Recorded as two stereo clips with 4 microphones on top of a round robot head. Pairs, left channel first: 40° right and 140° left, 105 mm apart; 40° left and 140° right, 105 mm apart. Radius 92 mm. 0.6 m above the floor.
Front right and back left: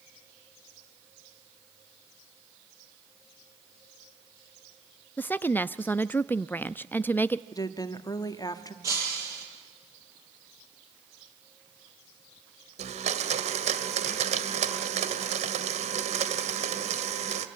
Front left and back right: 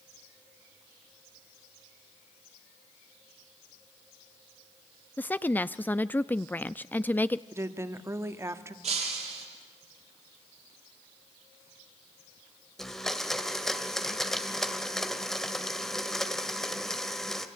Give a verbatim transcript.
The second nest was on a drooping branch, and to make it... It had been early after...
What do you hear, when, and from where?
5.2 s a woman speaking: straight ahead, 0.6 m
7.5 s a woman speaking: 80° right, 1.7 m
8.8 s breaking glass: 160° right, 8 m
12.8 s a blender: 130° left, 1.9 m